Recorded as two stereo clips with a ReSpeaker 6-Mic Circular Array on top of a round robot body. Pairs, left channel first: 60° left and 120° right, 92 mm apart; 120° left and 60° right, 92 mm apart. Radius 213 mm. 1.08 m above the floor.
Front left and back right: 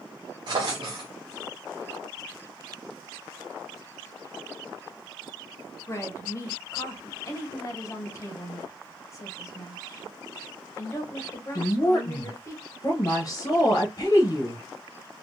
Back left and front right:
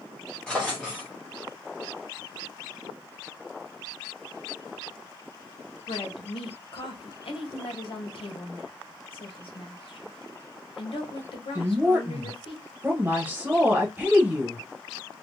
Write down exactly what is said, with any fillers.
Bread, meat, coffee, anything that is on the table now, says his master. And don't let the grass wander your feet. From my soul, I pity you.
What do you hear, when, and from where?
0.5 s a drawer: 160° right, 0.6 m
5.9 s a woman speaking: 115° left, 1.4 m
11.6 s a woman speaking: 15° left, 1.0 m